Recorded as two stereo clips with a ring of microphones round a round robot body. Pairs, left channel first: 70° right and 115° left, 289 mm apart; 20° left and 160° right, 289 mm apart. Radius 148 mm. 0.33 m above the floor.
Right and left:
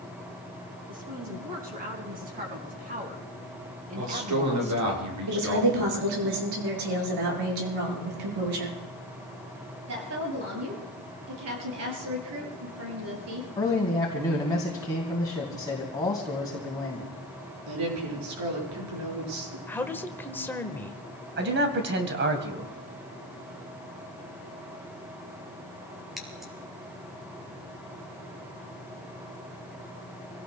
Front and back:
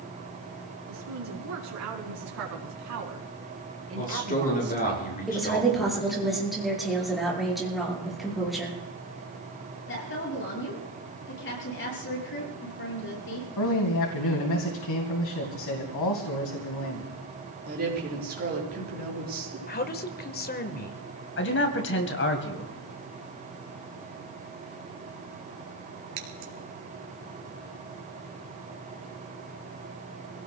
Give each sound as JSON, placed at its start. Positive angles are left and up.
{"t": 0.9, "sound": "a woman speaking", "azimuth_deg": 175, "distance_m": 5.5}
{"t": 4.0, "sound": "a man speaking", "azimuth_deg": 85, "distance_m": 6.5}
{"t": 5.3, "sound": "a woman speaking", "azimuth_deg": 115, "distance_m": 6.5}
{"t": 9.9, "sound": "a woman speaking", "azimuth_deg": 75, "distance_m": 7.0}
{"t": 13.6, "sound": "a man speaking", "azimuth_deg": 10, "distance_m": 2.5}
{"t": 17.7, "sound": "a woman speaking", "azimuth_deg": 145, "distance_m": 7.0}
{"t": 19.7, "sound": "a man speaking", "azimuth_deg": 10, "distance_m": 1.4}
{"t": 21.4, "sound": "a man speaking", "azimuth_deg": 65, "distance_m": 2.5}
{"t": 26.2, "sound": "scissors", "azimuth_deg": -160, "distance_m": 3.0}